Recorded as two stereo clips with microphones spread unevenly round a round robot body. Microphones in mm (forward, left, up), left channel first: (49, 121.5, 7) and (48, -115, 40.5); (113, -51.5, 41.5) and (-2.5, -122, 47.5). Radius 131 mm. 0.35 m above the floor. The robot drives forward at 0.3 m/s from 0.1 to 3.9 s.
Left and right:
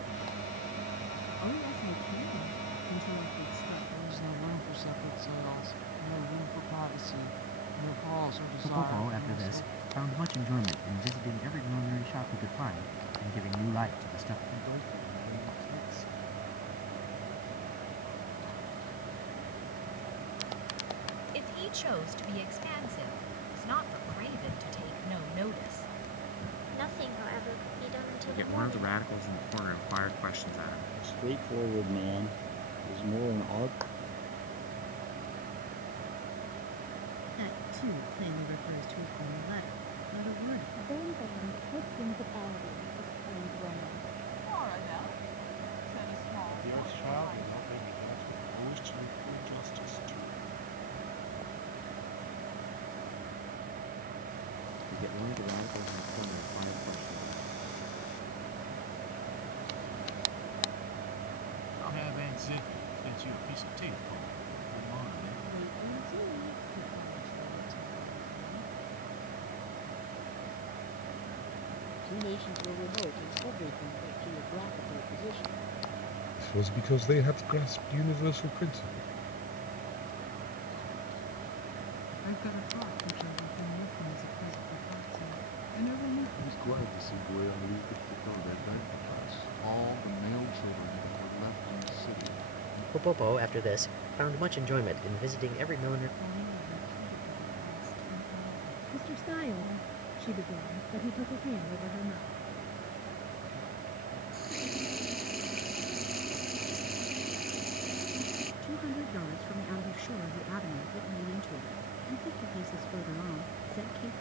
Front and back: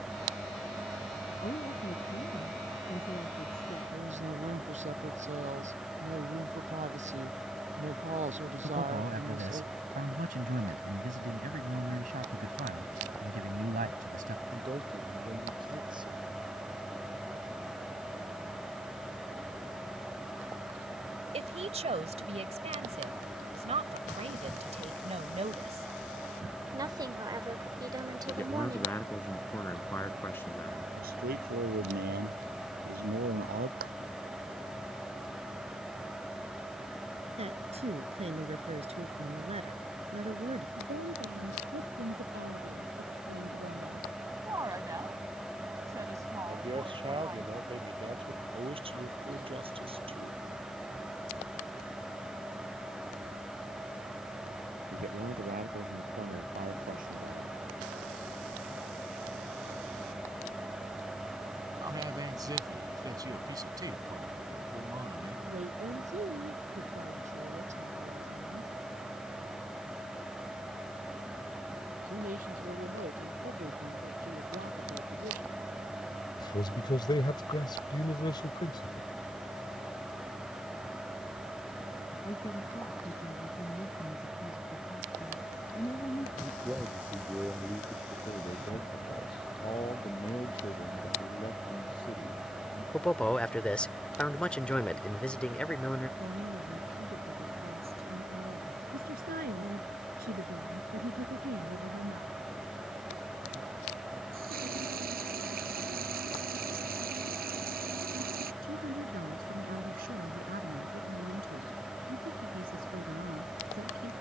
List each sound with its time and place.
1.4 s a woman speaking: 95° left; by 3.8 s 100° left
3.9 s a woman speaking: 115° right
8.6 s a man speaking: 175° right
14.5 s a man speaking: 95° right
21.3 s a woman speaking: 120° right
26.7 s a woman speaking: 100° right
28.3 s a man speaking: 110° left
31.0 s a man speaking: 160° right
33.8 s a clap: 170° right
37.4 s a woman speaking: 110° right
40.8 s a woman speaking: 175° right
44.5 s a woman speaking: 85° right
46.5 s a man speaking: 95° right
48.5 s a man speaking: 100° right
54.9 s a man speaking: 135° right
61.8 s a man speaking: 85° right
65.5 s a woman speaking: 120° right
71.9 s a man speaking: 160° left
76.4 s a man speaking: 80° left
82.2 s a woman speaking: 105° left
86.4 s a man speaking: 130° left
88.2 s a man speaking: 105° left
92.9 s a man speaking: 45° right
96.2 s a woman speaking: 105° right
98.9 s a woman speaking: 175° right
104.3 s a running tap: straight behind
108.6 s a woman speaking: straight behind